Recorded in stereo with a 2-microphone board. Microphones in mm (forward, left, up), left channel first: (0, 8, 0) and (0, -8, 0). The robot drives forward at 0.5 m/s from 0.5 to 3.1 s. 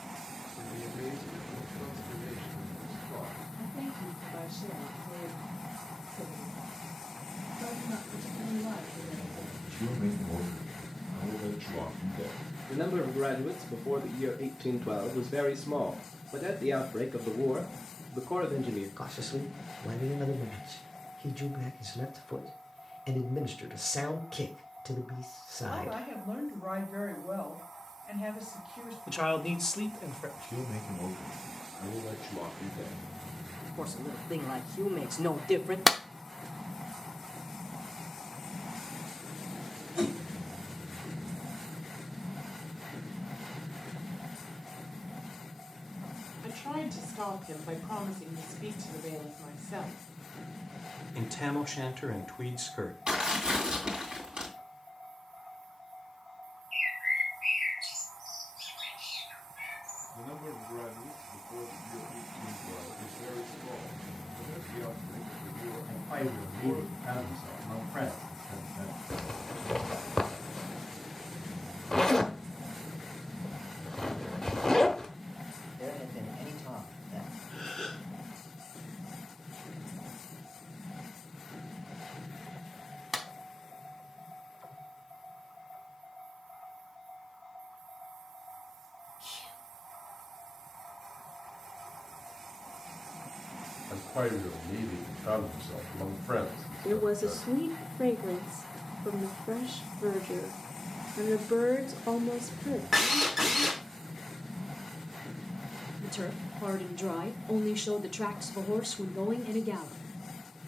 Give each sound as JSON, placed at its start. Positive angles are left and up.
{"t": 0.6, "sound": "a man speaking", "side_deg": -40, "distance_m": 1.4}
{"t": 3.6, "sound": "a woman speaking", "side_deg": 15, "distance_m": 4.0}
{"t": 9.7, "sound": "a man speaking", "side_deg": -20, "distance_m": 2.0}
{"t": 12.7, "sound": "a man speaking", "side_deg": -50, "distance_m": 1.0}
{"t": 19.0, "sound": "a man speaking", "side_deg": 5, "distance_m": 2.0}
{"t": 25.7, "sound": "a woman speaking", "side_deg": -60, "distance_m": 2.0}
{"t": 29.1, "sound": "a man speaking", "side_deg": 30, "distance_m": 0.9}
{"t": 30.4, "sound": "a man speaking", "side_deg": 15, "distance_m": 3.0}
{"t": 33.8, "sound": "a man speaking", "side_deg": -45, "distance_m": 0.9}
{"t": 35.9, "sound": "a clap", "side_deg": 10, "distance_m": 0.5}
{"t": 40.0, "sound": "a whoosh", "side_deg": -65, "distance_m": 3.0}
{"t": 46.4, "sound": "a woman speaking", "side_deg": -45, "distance_m": 1.7}
{"t": 51.1, "sound": "a man speaking", "side_deg": 5, "distance_m": 1.2}
{"t": 53.1, "sound": "tearing paper", "side_deg": -65, "distance_m": 2.5}
{"t": 56.7, "sound": "a bird", "side_deg": 10, "distance_m": 3.5}
{"t": 60.1, "sound": "a man speaking", "side_deg": 35, "distance_m": 3.0}
{"t": 65.9, "sound": "a man speaking", "side_deg": 5, "distance_m": 4.0}
{"t": 69.1, "sound": "a zipper", "side_deg": 35, "distance_m": 0.8}
{"t": 75.7, "sound": "a man speaking", "side_deg": -60, "distance_m": 2.0}
{"t": 77.5, "sound": "a gasp", "side_deg": 45, "distance_m": 4.5}
{"t": 83.1, "sound": "a clap", "side_deg": -5, "distance_m": 1.0}
{"t": 89.2, "sound": "whispering", "side_deg": -20, "distance_m": 2.5}
{"t": 93.9, "sound": "a man speaking", "side_deg": -10, "distance_m": 2.0}
{"t": 96.8, "sound": "a woman speaking", "side_deg": -35, "distance_m": 0.9}
{"t": 102.9, "sound": "a drill", "side_deg": -20, "distance_m": 1.8}
{"t": 106.0, "sound": "a woman speaking", "side_deg": -10, "distance_m": 0.7}